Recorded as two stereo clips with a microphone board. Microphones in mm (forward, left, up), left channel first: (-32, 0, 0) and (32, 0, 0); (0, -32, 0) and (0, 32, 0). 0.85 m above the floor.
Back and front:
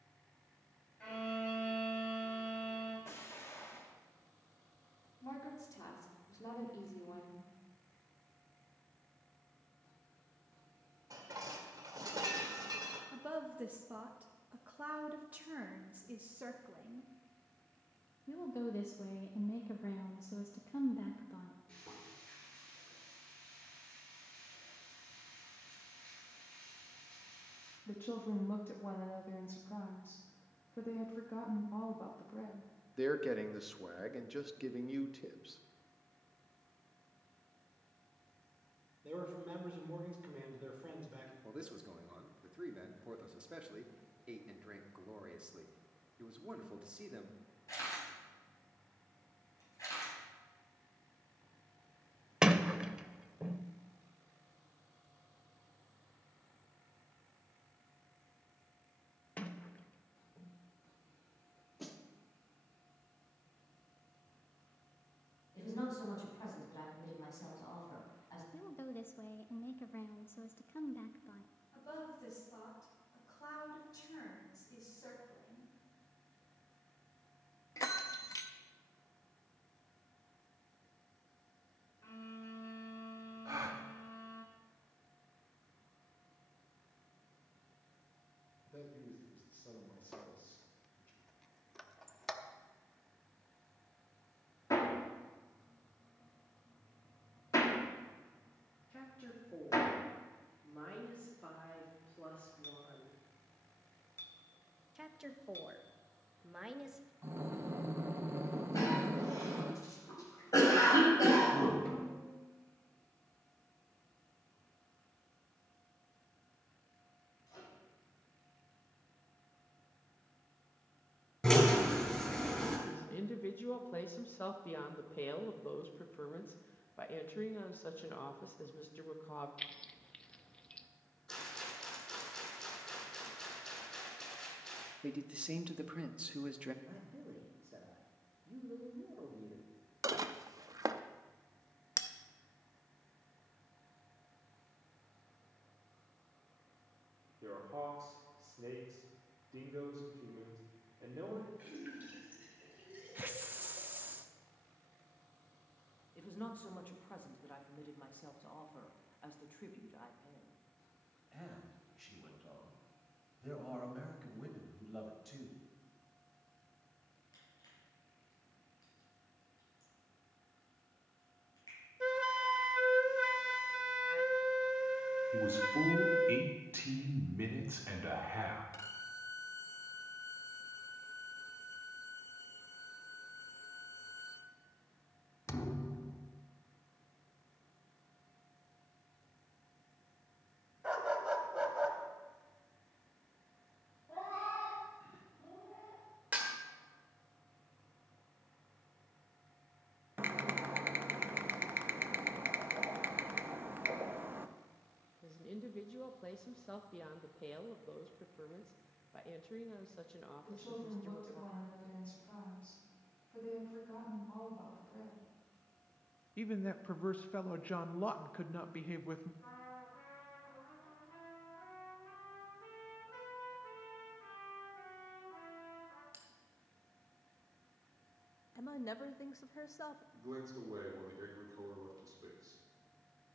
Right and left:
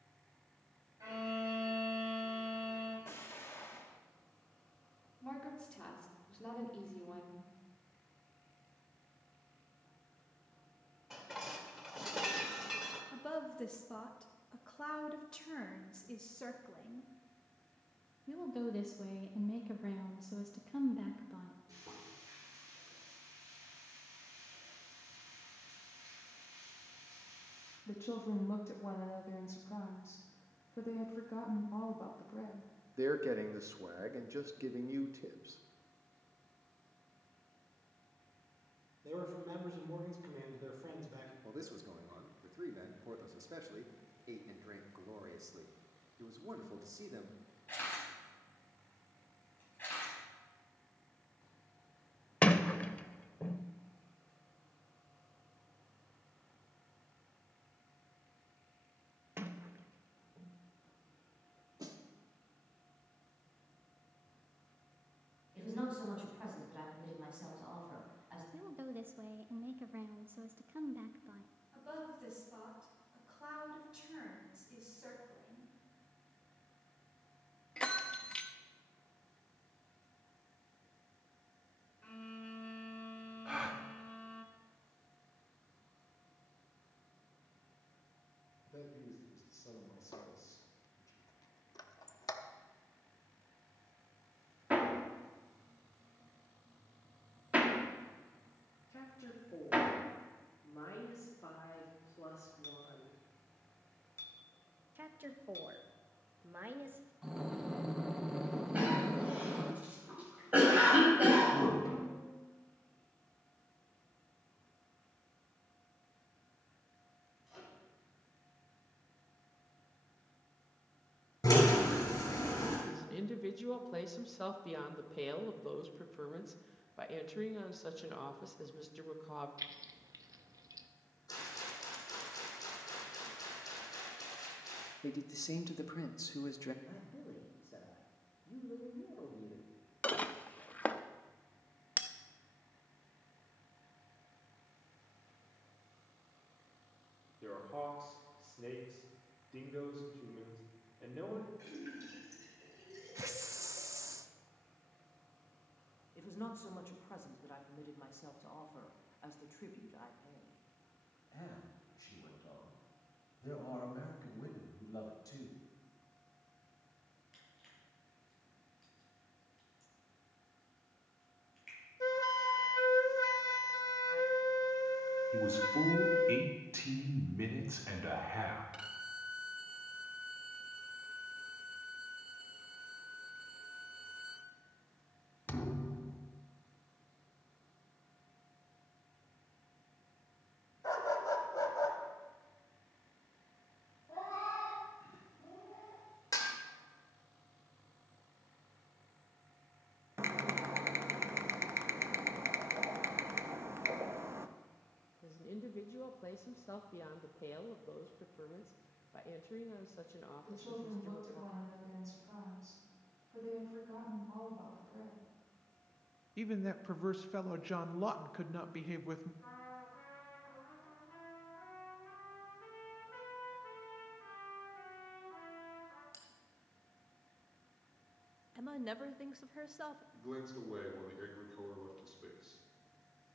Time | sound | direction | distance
1.0 | a violin | 115° left | 6 m
3.0 | an explosion | 135° right | 1.3 m
5.2 | a woman speaking | 160° right | 2.5 m
11.1 | dishes clattering | 10° left | 2 m
13.1 | a woman speaking | 25° right | 0.8 m
18.3 | a woman speaking | 170° right | 0.9 m
21.7 | frying | 110° left | 6 m
27.9 | a woman speaking | 125° right | 1.0 m
33.0 | a man speaking | 85° left | 0.9 m
39.0 | a man speaking | 70° left | 2.5 m
41.4 | a man speaking | 75° left | 1.4 m
47.7 | a camera shutter | 150° right | 5 m
52.4 | a sliding door | 60° right | 0.6 m
59.4 | a sliding door | 125° left | 0.6 m
61.8 | a snare drum | 90° left | 1.1 m
65.5 | a woman speaking | 165° left | 5.5 m
68.5 | a woman speaking | 135° left | 0.6 m
71.7 | a woman speaking | 165° left | 6.5 m
77.8 | a bell | 160° right | 0.8 m
82.0 | a violin | 150° right | 1.3 m
83.5 | a gasp | 15° left | 1.3 m
88.7 | a man speaking | 120° right | 3.5 m
90.1 | a squeak | 95° right | 0.8 m
94.7 | hammering | 155° left | 1.8 m
98.9 | a woman speaking | 115° right | 2 m
102.6 | a clink | 130° right | 1.1 m
105.0 | a woman speaking | 75° left | 0.9 m
107.2 | breathing | 20° left | 1.0 m
108.7 | a cough | 155° left | 6 m
111.8 | a snare drum | 115° right | 5.5 m
117.5 | a microwave | 175° left | 5.5 m
121.4 | a drill | 100° right | 6 m
122.9 | a woman speaking | straight behind | 1.1 m
129.6 | keys jangling | 105° left | 0.6 m
131.3 | a rattle | 100° right | 6 m
135.0 | a man speaking | 70° right | 1.0 m
136.8 | a man speaking | 45° right | 2 m
140.0 | dishes clattering | 25° right | 0.5 m
142.0 | a bell | 150° left | 0.6 m
147.4 | a man speaking | 20° left | 2.5 m
151.6 | a splash | 65° left | 3.5 m
153.2 | a hiss | 60° left | 0.6 m
156.2 | a woman speaking | 125° right | 1.3 m
161.3 | a man speaking | 90° right | 4 m
167.3 | crushing | straight behind | 6 m
172.0 | a flute | 75° right | 0.6 m
175.3 | a man speaking | 50° left | 2 m
178.7 | a violin | 165° left | 0.6 m
185.5 | a thud | 145° right | 0.6 m
190.8 | a dog barking | 75° right | 1.8 m
194.1 | a cat meowing | 125° right | 4 m
196.3 | dishes clattering | 65° right | 1.9 m
200.2 | typing on a keyboard | 55° left | 0.5 m
205.2 | a woman speaking | 105° right | 0.6 m
210.4 | a woman speaking | 115° left | 6 m
216.4 | a woman speaking | 175° left | 0.6 m
219.4 | a trumpet | 150° right | 5.5 m
226.1 | a bell | 55° right | 1.7 m
228.6 | a woman speaking | 170° left | 0.6 m
230.1 | a man speaking | 10° left | 3 m